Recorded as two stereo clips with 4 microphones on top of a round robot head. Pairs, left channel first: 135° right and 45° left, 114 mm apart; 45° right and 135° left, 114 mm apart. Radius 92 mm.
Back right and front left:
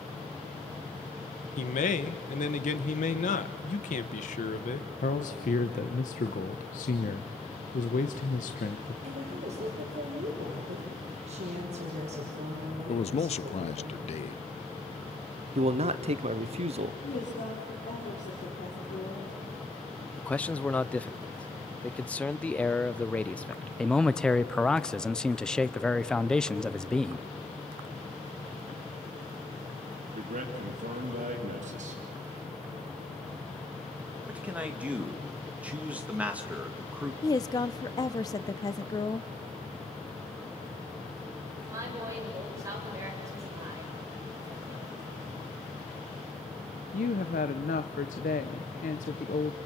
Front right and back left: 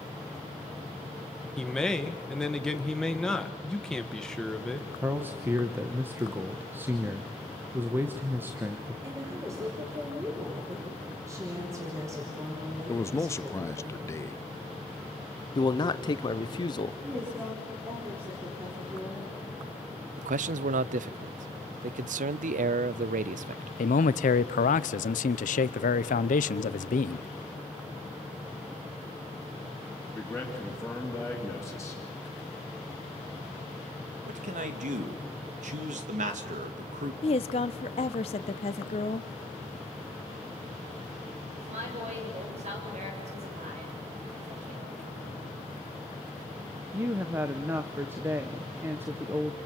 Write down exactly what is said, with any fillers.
He may, and then again he may not. You can't be sure of it. Carlos feared that Mister Gold, Senior, was wasting his strength. There was no surprise to Dave. You will not take my refusal. The questions were not difficult. They concerned the error of the radius found. A momentary paroxysm seemed to shake the very foundations of his being. Regret confirmed diagnosis. What can I do? Choose the master, the crew. He is gone forever, said the peasant girl. My boy in South America is alive. You have had enough for today, answered the old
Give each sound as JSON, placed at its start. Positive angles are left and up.
{"t": 1.6, "sound": "a man speaking", "azimuth_deg": -130, "distance_m": 1.6}
{"t": 5.0, "sound": "a man speaking", "azimuth_deg": -150, "distance_m": 1.1}
{"t": 9.0, "sound": "a woman speaking", "azimuth_deg": 70, "distance_m": 5.5}
{"t": 12.9, "sound": "a man speaking", "azimuth_deg": -110, "distance_m": 0.5}
{"t": 15.6, "sound": "a man speaking", "azimuth_deg": 10, "distance_m": 1.0}
{"t": 17.0, "sound": "a woman speaking", "azimuth_deg": -150, "distance_m": 4.5}
{"t": 20.2, "sound": "a man speaking", "azimuth_deg": 145, "distance_m": 0.5}
{"t": 23.8, "sound": "a man speaking", "azimuth_deg": -55, "distance_m": 0.7}
{"t": 30.1, "sound": "a man speaking", "azimuth_deg": 45, "distance_m": 3.0}
{"t": 34.3, "sound": "a man speaking", "azimuth_deg": 120, "distance_m": 2.5}
{"t": 37.2, "sound": "a woman speaking", "azimuth_deg": -80, "distance_m": 0.7}
{"t": 41.6, "sound": "a woman speaking", "azimuth_deg": 110, "distance_m": 7.5}
{"t": 46.9, "sound": "a woman speaking", "azimuth_deg": -150, "distance_m": 0.7}